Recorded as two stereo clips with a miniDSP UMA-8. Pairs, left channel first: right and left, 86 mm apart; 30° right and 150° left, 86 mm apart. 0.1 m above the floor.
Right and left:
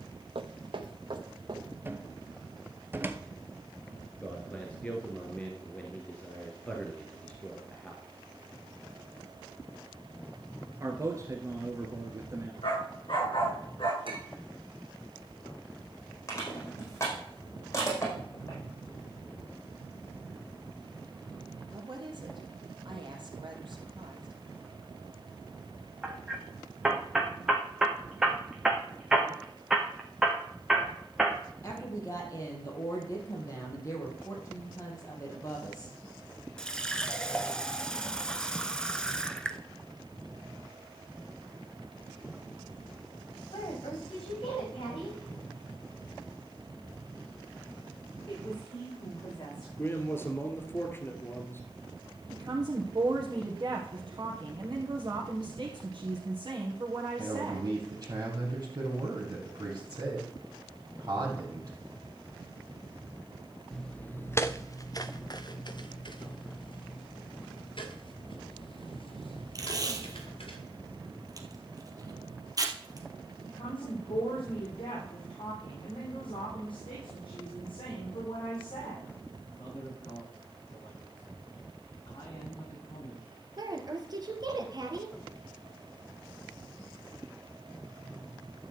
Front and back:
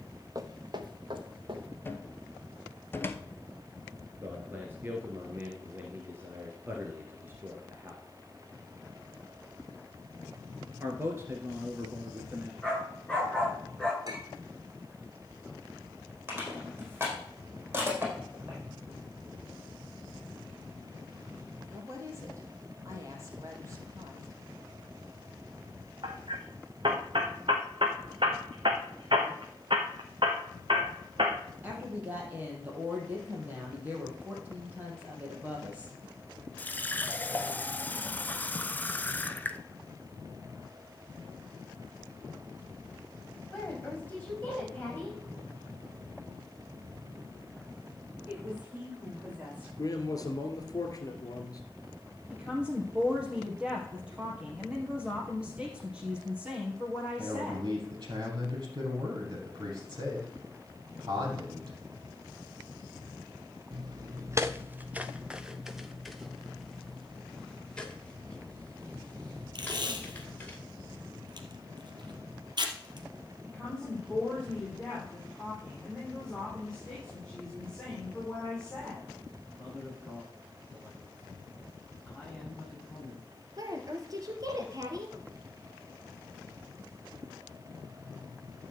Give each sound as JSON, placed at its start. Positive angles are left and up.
{"t": 0.3, "sound": "footsteps", "azimuth_deg": 100, "distance_m": 1.0}
{"t": 1.9, "sound": "a cupboard door", "azimuth_deg": 30, "distance_m": 0.8}
{"t": 4.2, "sound": "a man speaking", "azimuth_deg": -160, "distance_m": 1.6}
{"t": 10.8, "sound": "a man speaking", "azimuth_deg": 105, "distance_m": 1.4}
{"t": 12.6, "sound": "a dog barking", "azimuth_deg": -110, "distance_m": 8.0}
{"t": 14.1, "sound": "a clink", "azimuth_deg": 105, "distance_m": 3.5}
{"t": 16.3, "sound": "crushing", "azimuth_deg": -145, "distance_m": 5.0}
{"t": 21.7, "sound": "a woman speaking", "azimuth_deg": 100, "distance_m": 3.0}
{"t": 26.0, "sound": "hammering", "azimuth_deg": 175, "distance_m": 1.7}
{"t": 31.6, "sound": "a woman speaking", "azimuth_deg": -140, "distance_m": 3.5}
{"t": 36.6, "sound": "a running tap", "azimuth_deg": -25, "distance_m": 0.8}
{"t": 43.5, "sound": "a woman speaking", "azimuth_deg": -105, "distance_m": 5.0}
{"t": 48.3, "sound": "a woman speaking", "azimuth_deg": -135, "distance_m": 6.5}
{"t": 49.8, "sound": "a man speaking", "azimuth_deg": -40, "distance_m": 1.6}
{"t": 52.3, "sound": "a woman speaking", "azimuth_deg": 75, "distance_m": 2.0}
{"t": 57.2, "sound": "a man speaking", "azimuth_deg": 125, "distance_m": 3.5}
{"t": 63.7, "sound": "footsteps", "azimuth_deg": -175, "distance_m": 0.7}
{"t": 69.5, "sound": "tape being pulled", "azimuth_deg": 130, "distance_m": 1.5}
{"t": 73.4, "sound": "a woman speaking", "azimuth_deg": -110, "distance_m": 4.5}
{"t": 79.6, "sound": "a man speaking", "azimuth_deg": -110, "distance_m": 8.0}
{"t": 83.6, "sound": "a woman speaking", "azimuth_deg": 115, "distance_m": 1.9}